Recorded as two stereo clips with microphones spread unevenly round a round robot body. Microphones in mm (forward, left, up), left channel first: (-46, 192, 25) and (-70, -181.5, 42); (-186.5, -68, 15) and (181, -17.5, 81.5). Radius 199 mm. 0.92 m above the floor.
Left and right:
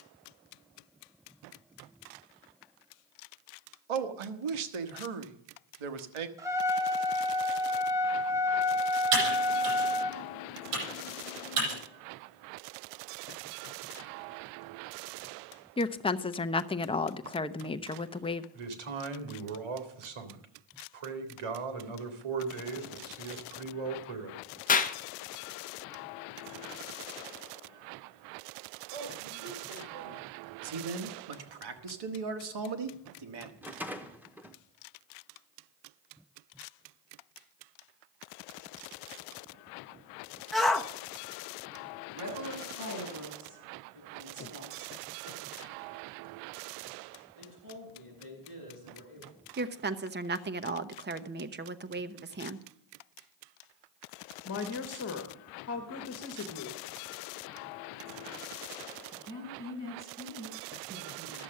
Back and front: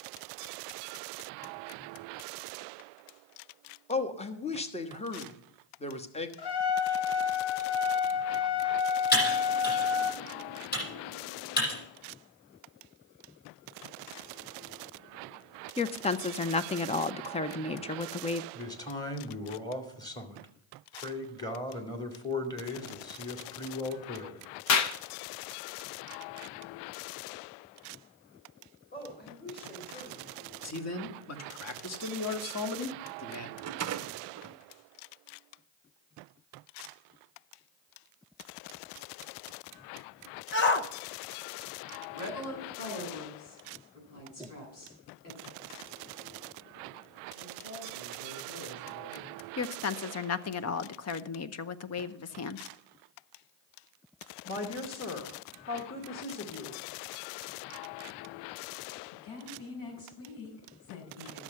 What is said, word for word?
Oh, I wish they'd hurry. There was egg... Your defenses are nothing at all, declared the Major with a wave. It is time we were off the summit. Pray God another four days will see us pretty well clear. Has he been much practice doing artist comedy? Man. Ah! Regular fireworks. Your expenses are nothing at all, declared the Major with a wave of his hand. My dear sir, how good this is of you.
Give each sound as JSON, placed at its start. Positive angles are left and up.
{"t": 3.9, "sound": "a man speaking", "azimuth_deg": -100, "distance_m": 1.2}
{"t": 6.4, "sound": "a trumpet", "azimuth_deg": -175, "distance_m": 1.7}
{"t": 9.1, "sound": "typing on a keyboard", "azimuth_deg": -105, "distance_m": 9.5}
{"t": 15.8, "sound": "a woman speaking", "azimuth_deg": 150, "distance_m": 0.6}
{"t": 18.5, "sound": "a man speaking", "azimuth_deg": -95, "distance_m": 2.0}
{"t": 24.7, "sound": "a clap", "azimuth_deg": 155, "distance_m": 0.9}
{"t": 28.9, "sound": "a man speaking", "azimuth_deg": -105, "distance_m": 3.5}
{"t": 30.6, "sound": "a man speaking", "azimuth_deg": -120, "distance_m": 1.6}
{"t": 33.6, "sound": "a rattle", "azimuth_deg": -10, "distance_m": 0.7}
{"t": 40.5, "sound": "a shout", "azimuth_deg": 175, "distance_m": 1.1}
{"t": 42.1, "sound": "a woman speaking", "azimuth_deg": -120, "distance_m": 9.5}
{"t": 44.4, "sound": "breathing", "azimuth_deg": 105, "distance_m": 0.6}
{"t": 47.4, "sound": "a man speaking", "azimuth_deg": -135, "distance_m": 10.0}
{"t": 49.6, "sound": "a woman speaking", "azimuth_deg": -155, "distance_m": 0.8}
{"t": 54.5, "sound": "a woman speaking", "azimuth_deg": 135, "distance_m": 1.4}
{"t": 59.1, "sound": "a woman speaking", "azimuth_deg": -155, "distance_m": 6.5}